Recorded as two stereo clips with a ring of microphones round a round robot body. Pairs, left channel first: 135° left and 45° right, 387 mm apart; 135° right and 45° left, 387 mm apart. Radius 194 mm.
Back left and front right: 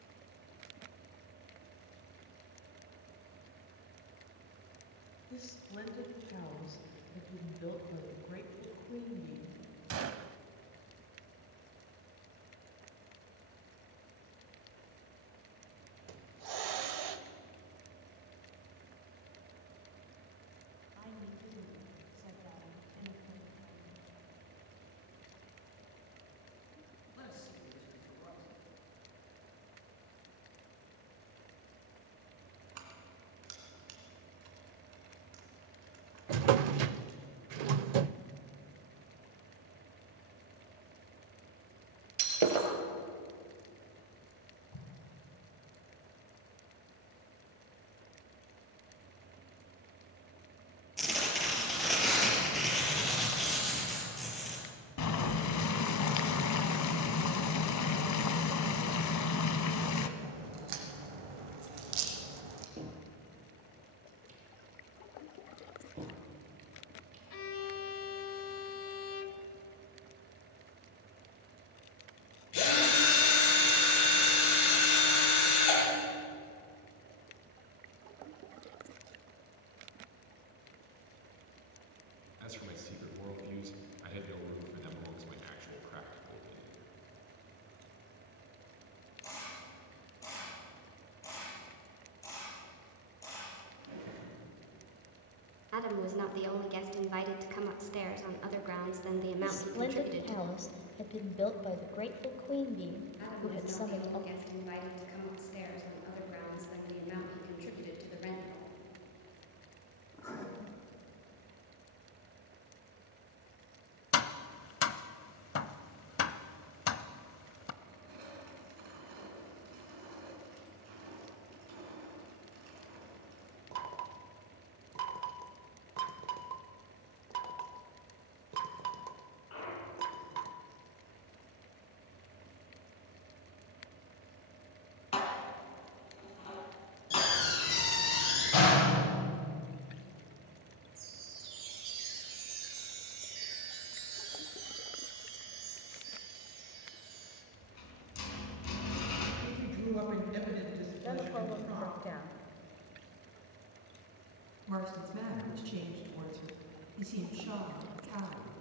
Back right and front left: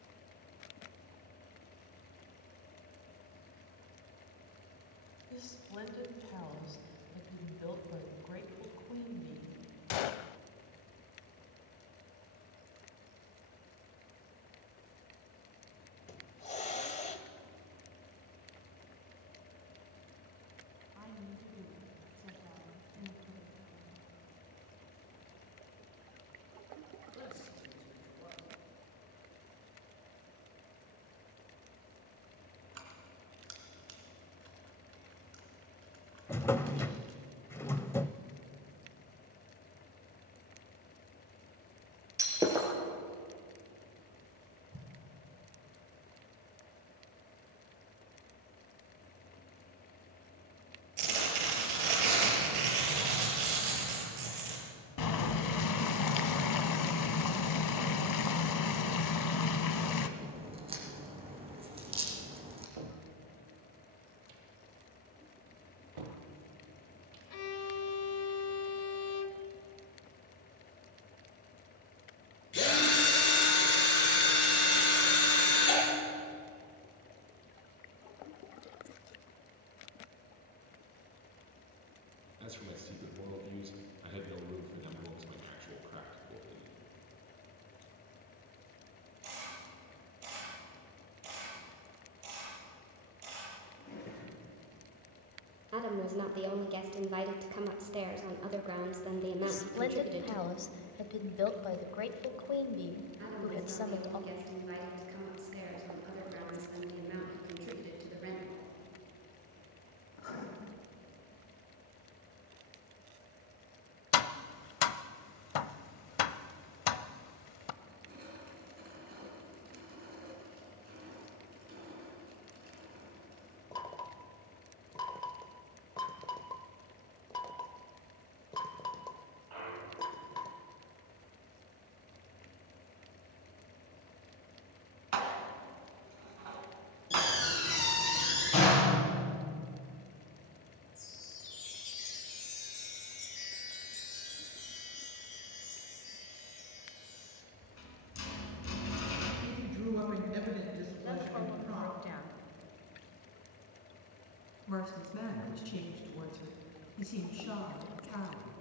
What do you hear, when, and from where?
5.3 s a woman speaking: 160° right, 3 m
9.9 s a gunshot: 105° right, 0.5 m
16.1 s a hiss: 65° right, 1.1 m
20.9 s a woman speaking: 40° right, 4 m
27.2 s a man speaking: straight behind, 5.5 m
32.8 s keys jangling: 15° right, 3 m
36.3 s a drawer: 50° right, 0.5 m
42.2 s breaking glass: 35° right, 3 m
44.7 s an explosion: 115° left, 3 m
51.0 s tearing paper: 45° left, 4.5 m
55.0 s boiling: 175° right, 1.4 m
60.2 s a crack: 30° right, 3 m
62.8 s a cupboard door: 25° left, 3.5 m
67.3 s a violin: straight behind, 1.3 m
72.5 s a drill: 160° left, 7 m
82.4 s a man speaking: 30° right, 3.5 m
89.2 s a camera shutter: 55° left, 8 m
93.8 s a drawer: 70° right, 4.5 m
95.7 s a woman speaking: 25° right, 1.4 m
99.4 s a woman speaking: 150° right, 1.6 m
103.2 s a woman speaking: 105° left, 6 m
110.1 s writing: 145° right, 4 m
114.1 s tapping: 170° right, 0.7 m
117.8 s crushing: 20° right, 4 m
123.7 s knocking: 60° right, 1.2 m
129.5 s a clunk: 75° left, 6.5 m
135.1 s dishes clattering: 60° left, 3 m
137.1 s a door slam: 150° left, 9 m
140.9 s a chime: 65° right, 2.5 m
147.5 s a rattle: 170° left, 4.5 m
149.4 s a woman speaking: 10° right, 6.5 m
151.0 s a woman speaking: 145° right, 1.7 m
154.7 s a woman speaking: 85° right, 3.5 m